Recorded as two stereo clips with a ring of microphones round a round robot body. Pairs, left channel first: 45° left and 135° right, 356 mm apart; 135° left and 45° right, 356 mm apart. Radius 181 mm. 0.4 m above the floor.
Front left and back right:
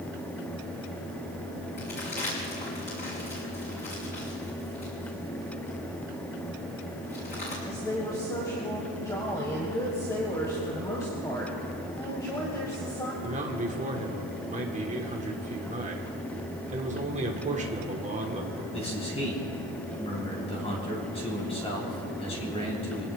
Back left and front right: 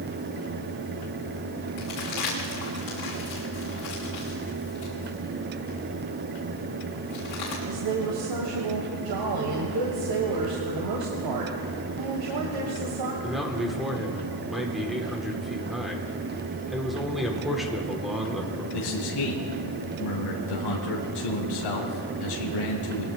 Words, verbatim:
They were sociable, jolly, and good sailors for the most part. I enjoyed their society. The mountain before him might be eight hundred feet high, and was only a portion of a long... This is he, murmured the hunter to himself as he ran to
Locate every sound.
1.8 s crumpling: 110° left, 6 m
7.7 s a woman speaking: 35° right, 2 m
13.2 s a man speaking: 135° right, 1.4 m
18.7 s a man speaking: 120° left, 2.5 m